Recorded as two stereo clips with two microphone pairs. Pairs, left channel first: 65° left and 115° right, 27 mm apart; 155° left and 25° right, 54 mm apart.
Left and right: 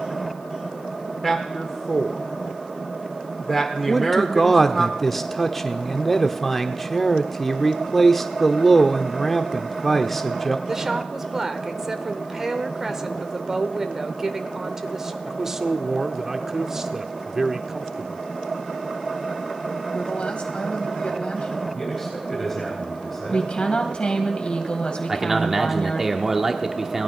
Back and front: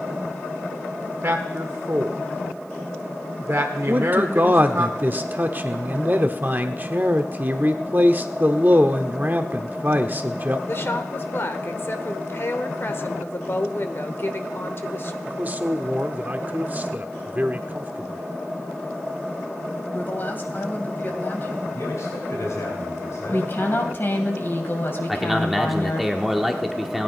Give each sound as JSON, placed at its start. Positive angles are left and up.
{"t": 1.2, "sound": "a man speaking", "azimuth_deg": -20, "distance_m": 1.1}
{"t": 3.9, "sound": "a man speaking", "azimuth_deg": -15, "distance_m": 1.1}
{"t": 10.7, "sound": "a woman speaking", "azimuth_deg": 180, "distance_m": 1.1}
{"t": 15.2, "sound": "a man speaking", "azimuth_deg": -55, "distance_m": 0.8}
{"t": 19.9, "sound": "a woman speaking", "azimuth_deg": 105, "distance_m": 2.5}
{"t": 21.7, "sound": "a man speaking", "azimuth_deg": 140, "distance_m": 3.5}
{"t": 23.3, "sound": "a woman speaking", "azimuth_deg": 110, "distance_m": 2.5}
{"t": 25.1, "sound": "a man speaking", "azimuth_deg": -100, "distance_m": 0.9}